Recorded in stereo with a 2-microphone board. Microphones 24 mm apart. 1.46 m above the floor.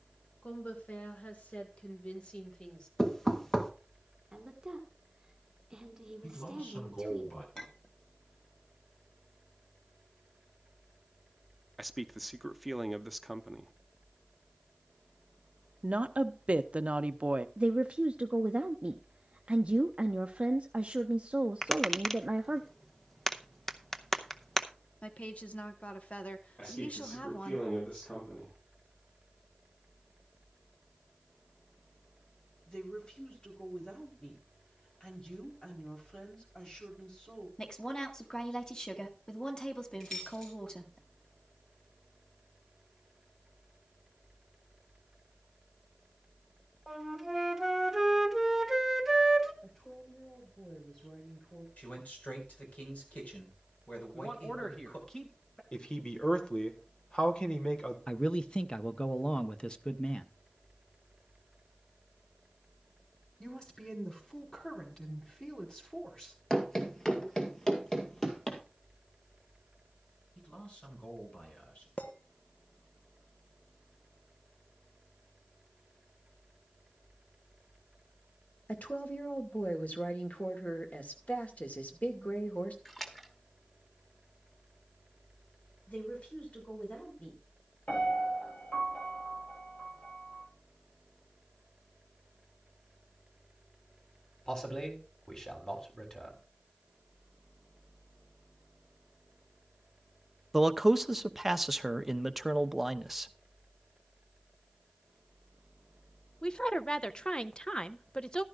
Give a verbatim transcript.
Combeferre has said convincing things. I looked up, and he was standing some gold, but... I speak the secret feeling of this company. Not a bit, the naughty boy. They refused to go without me, and you and your friends assured me so solemnly that my heart... My page has not got a feather, and you shall have one. I speak the secret feeling of this company. They refused to go without me, and you and your friends assured me so. Mix one ounce of granulated sugar with one tablespoonful of cold water. A twelve-year-old boy was riding toward... She went straight to the king's kitchen, where the white... What order here? Keep... If he be earthly, how can he make a... I really think I will go along with this good man. You must be in the full current and feel its force. He lost some gold by us. A twelve-year-old boy was riding toward her as fast as his big gray horse. They refused to go without me. Possibly we shall not return. The Lycosa surpasses her in maternal blindness. We've had a rather trying time, but it's okay.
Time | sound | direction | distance
0.4 | a woman speaking | 80° left | 1.9 m
3.0 | knocking | 25° left (ahead or behind) | 0.8 m
4.3 | a woman speaking | 30° right (ahead or behind) | 1.6 m
6.2 | a man speaking | 85° left | 10 m
7.5 | a clink | 30° left (ahead or behind) | 1.4 m
11.8 | a man speaking | centre (ahead or behind) | 0.7 m
15.8 | a woman speaking | 60° right (ahead or behind) | 0.7 m
17.6 | a woman speaking | 55° right (ahead or behind) | 0.6 m
21.6 | tapping | 10° left (ahead or behind) | 0.7 m
25.0 | a woman speaking | 65° left (ahead or behind) | 1.3 m
26.6 | a man speaking | 65° left (ahead or behind) | 6.5 m
32.7 | a woman speaking | 30° left (ahead or behind) | 4 m
37.6 | a woman speaking | 30° left (ahead or behind) | 1.7 m
40.0 | keys jangling | 25° left (ahead or behind) | 5 m
46.9 | a flute | centre (ahead or behind) | 1.2 m
49.6 | a woman speaking | 35° left (ahead or behind) | 4.5 m
51.8 | a man speaking | 85° left | 5 m
54.1 | a man speaking | 20° left (ahead or behind) | 2.5 m
55.7 | a man speaking | 35° left (ahead or behind) | 1.7 m
58.1 | a man speaking | 45° left (ahead or behind) | 0.8 m
63.4 | a woman speaking | 30° left (ahead or behind) | 4.5 m
66.5 | running footsteps | 25° left (ahead or behind) | 1.6 m
70.3 | a man speaking | 50° left (ahead or behind) | 6.5 m
72.0 | a clink | 70° left (ahead or behind) | 1.2 m
78.7 | a woman speaking | 85° left | 2 m
82.8 | a splash | 15° left (ahead or behind) | 1.3 m
85.9 | a woman speaking | 75° left (ahead or behind) | 5 m
87.9 | a piano | 70° left (ahead or behind) | 8.5 m
94.5 | a man speaking | 35° left (ahead or behind) | 3.5 m
100.5 | a man speaking | 10° right (ahead or behind) | 0.7 m
106.4 | a woman speaking | 35° left (ahead or behind) | 0.6 m